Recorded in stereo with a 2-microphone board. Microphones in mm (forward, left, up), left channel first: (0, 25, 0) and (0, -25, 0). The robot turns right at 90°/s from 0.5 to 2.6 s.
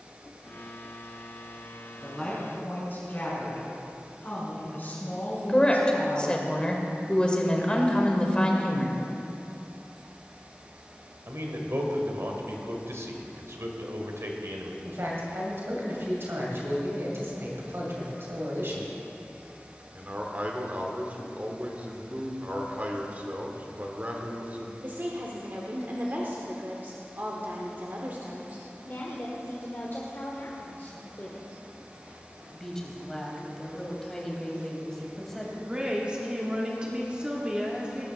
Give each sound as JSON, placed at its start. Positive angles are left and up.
{"t": 2.0, "sound": "a woman speaking", "azimuth_deg": -10, "distance_m": 5.5}
{"t": 5.5, "sound": "a woman speaking", "side_deg": 20, "distance_m": 1.9}
{"t": 11.3, "sound": "a man speaking", "side_deg": -65, "distance_m": 1.8}
{"t": 14.8, "sound": "a man speaking", "side_deg": -55, "distance_m": 2.0}
{"t": 19.9, "sound": "a man speaking", "side_deg": -35, "distance_m": 1.6}
{"t": 24.8, "sound": "a woman speaking", "side_deg": -45, "distance_m": 1.3}
{"t": 28.8, "sound": "a woman speaking", "side_deg": 45, "distance_m": 1.5}
{"t": 32.5, "sound": "a woman speaking", "side_deg": 10, "distance_m": 2.5}
{"t": 35.6, "sound": "a woman speaking", "side_deg": -20, "distance_m": 1.3}